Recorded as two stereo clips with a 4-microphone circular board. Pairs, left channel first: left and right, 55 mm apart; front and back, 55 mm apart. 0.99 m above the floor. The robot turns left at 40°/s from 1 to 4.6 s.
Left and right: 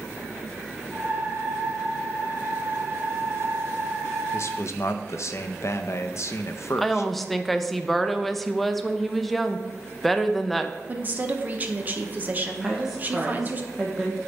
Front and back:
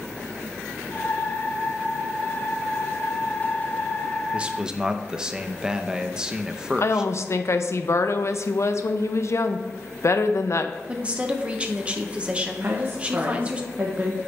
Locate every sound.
4.3 s a man speaking: 115° left, 0.6 m; by 7.1 s 105° left, 0.6 m
6.8 s a woman speaking: 5° left, 0.5 m
10.9 s a woman speaking: 125° right, 0.8 m
12.6 s a woman speaking: 165° right, 0.9 m